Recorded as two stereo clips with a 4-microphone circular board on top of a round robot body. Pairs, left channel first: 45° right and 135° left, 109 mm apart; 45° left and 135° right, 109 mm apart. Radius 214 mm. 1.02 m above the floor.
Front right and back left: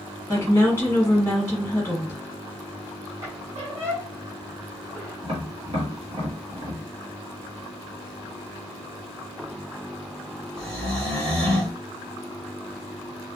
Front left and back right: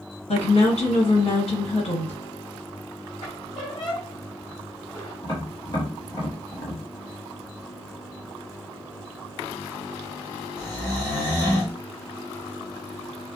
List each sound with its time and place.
0.3 s a woman speaking: 25° left, 1.7 m
3.2 s a squeak: 90° left, 0.9 m
5.2 s tapping: 100° left, 1.2 m
10.6 s snoring: straight behind, 0.5 m